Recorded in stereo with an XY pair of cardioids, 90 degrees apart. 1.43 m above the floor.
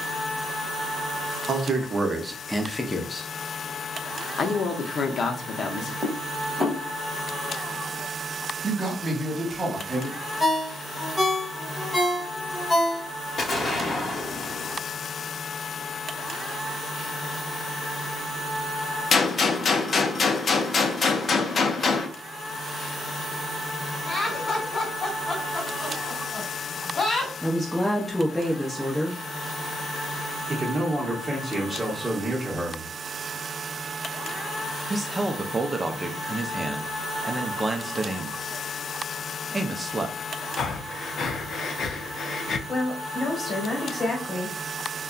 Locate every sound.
1.5 s a man speaking: 60° right, 0.8 m; by 3.3 s 25° left, 0.8 m
4.4 s a man speaking: 55° left, 0.6 m
6.0 s dishes clattering: 20° right, 1.3 m
8.6 s a man speaking: 35° right, 1.4 m
10.4 s a ringtone: 5° left, 1.1 m
13.4 s an explosion: 40° left, 1.0 m
19.1 s a gunshot: 45° left, 0.5 m
24.1 s laughter: 35° left, 1.4 m
27.4 s a woman speaking: 5° right, 0.6 m
30.5 s a man speaking: 30° right, 1.0 m
34.9 s a man speaking: 30° right, 0.6 m
40.6 s breathing: 55° left, 0.6 m
42.7 s a woman speaking: 35° left, 1.3 m